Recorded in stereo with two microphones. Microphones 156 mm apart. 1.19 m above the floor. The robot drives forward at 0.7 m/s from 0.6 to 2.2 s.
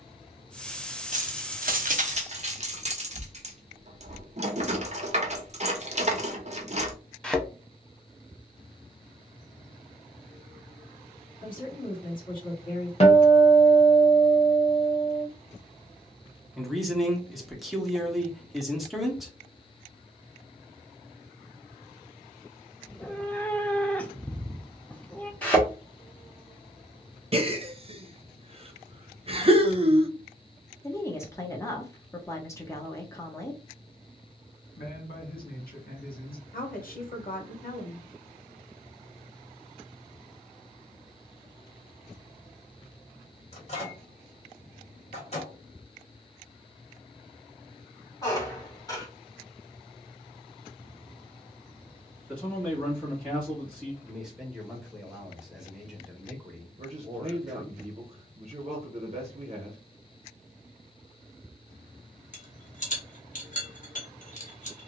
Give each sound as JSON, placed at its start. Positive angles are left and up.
{"t": 1.1, "sound": "keys jangling", "side_deg": -50, "distance_m": 0.6}
{"t": 7.2, "sound": "a thud", "side_deg": 5, "distance_m": 0.6}
{"t": 11.4, "sound": "a woman speaking", "side_deg": 60, "distance_m": 2.0}
{"t": 13.0, "sound": "a guitar", "side_deg": 40, "distance_m": 0.8}
{"t": 16.6, "sound": "a man speaking", "side_deg": 0, "distance_m": 1.1}
{"t": 22.9, "sound": "a cat meowing", "side_deg": 10, "distance_m": 0.5}
{"t": 25.4, "sound": "a thud", "side_deg": 10, "distance_m": 1.4}
{"t": 27.3, "sound": "a gasp", "side_deg": -40, "distance_m": 0.5}
{"t": 30.8, "sound": "a woman speaking", "side_deg": 20, "distance_m": 0.9}
{"t": 34.8, "sound": "a man speaking", "side_deg": 70, "distance_m": 1.5}
{"t": 36.5, "sound": "a woman speaking", "side_deg": 65, "distance_m": 1.1}
{"t": 43.5, "sound": "a microwave", "side_deg": 45, "distance_m": 1.9}
{"t": 48.2, "sound": "a squeak", "side_deg": 25, "distance_m": 1.5}
{"t": 52.3, "sound": "a man speaking", "side_deg": -5, "distance_m": 1.7}
{"t": 54.0, "sound": "a man speaking", "side_deg": -5, "distance_m": 1.4}
{"t": 56.8, "sound": "a man speaking", "side_deg": -40, "distance_m": 1.0}
{"t": 62.3, "sound": "a rattle", "side_deg": 55, "distance_m": 1.0}